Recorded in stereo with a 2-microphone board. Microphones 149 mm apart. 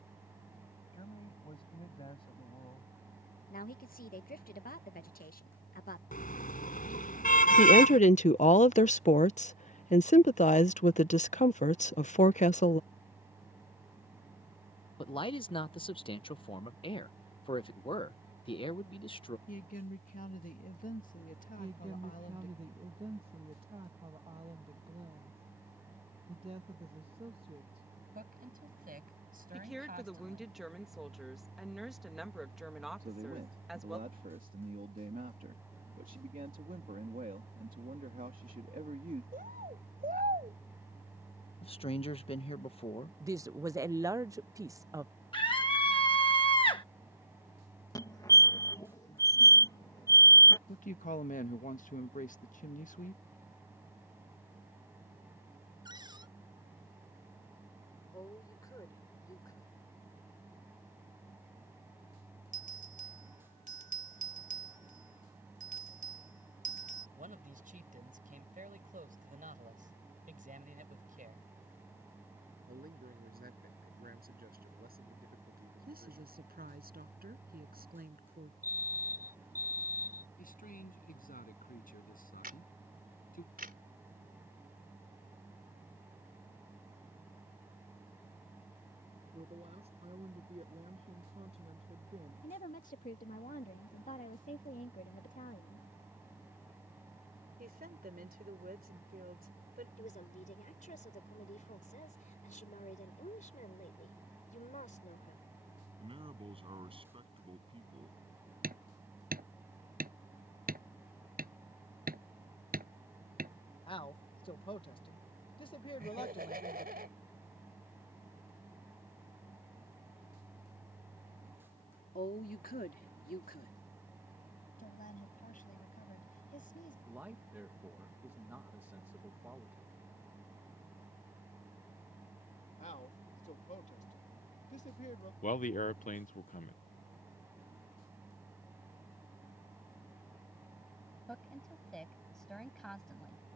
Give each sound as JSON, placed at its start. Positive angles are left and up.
{"t": 0.9, "sound": "a man speaking", "side_deg": 35}
{"t": 3.5, "sound": "a woman speaking", "side_deg": 75}
{"t": 6.1, "sound": "a car horn", "side_deg": 65}
{"t": 7.6, "sound": "a woman speaking", "side_deg": 55}
{"t": 15.0, "sound": "a man speaking", "side_deg": 35}
{"t": 19.5, "sound": "a woman speaking", "side_deg": 65}
{"t": 21.6, "sound": "a woman speaking", "side_deg": -40}
{"t": 28.1, "sound": "a woman speaking", "side_deg": -70}
{"t": 29.5, "sound": "a woman speaking", "side_deg": -5}
{"t": 33.0, "sound": "a man speaking", "side_deg": -65}
{"t": 39.3, "sound": "a bird", "side_deg": -70}
{"t": 41.6, "sound": "a man speaking", "side_deg": 40}
{"t": 43.2, "sound": "a woman speaking", "side_deg": -20}
{"t": 45.3, "sound": "a scream", "side_deg": 35}
{"t": 48.0, "sound": "a fire alarm", "side_deg": 25}
{"t": 50.7, "sound": "a man speaking", "side_deg": 60}
{"t": 55.9, "sound": "a cupboard door", "side_deg": -30}
{"t": 58.1, "sound": "a woman speaking", "side_deg": 25}
{"t": 62.5, "sound": "a bell", "side_deg": -55}
{"t": 67.2, "sound": "a man speaking", "side_deg": -60}
{"t": 72.7, "sound": "a man speaking", "side_deg": -85}
{"t": 75.9, "sound": "a woman speaking", "side_deg": -85}
{"t": 78.6, "sound": "a fire alarm", "side_deg": -70}
{"t": 80.4, "sound": "a man speaking", "side_deg": 70}
{"t": 82.4, "sound": "a camera shutter", "side_deg": -80}
{"t": 89.3, "sound": "a woman speaking", "side_deg": -45}
{"t": 92.4, "sound": "a woman speaking", "side_deg": 60}
{"t": 97.6, "sound": "a woman speaking", "side_deg": -85}
{"t": 100.0, "sound": "a woman speaking", "side_deg": 55}
{"t": 106.0, "sound": "a man speaking", "side_deg": -40}
{"t": 108.6, "sound": "hammering", "side_deg": -75}
{"t": 113.9, "sound": "a man speaking", "side_deg": 35}
{"t": 116.0, "sound": "laughter", "side_deg": -85}
{"t": 122.2, "sound": "a woman speaking", "side_deg": 70}
{"t": 124.8, "sound": "a woman speaking", "side_deg": 60}
{"t": 127.0, "sound": "a man speaking", "side_deg": -15}
{"t": 132.8, "sound": "a man speaking", "side_deg": 55}
{"t": 135.4, "sound": "a man speaking", "side_deg": 60}
{"t": 141.3, "sound": "a woman speaking", "side_deg": 5}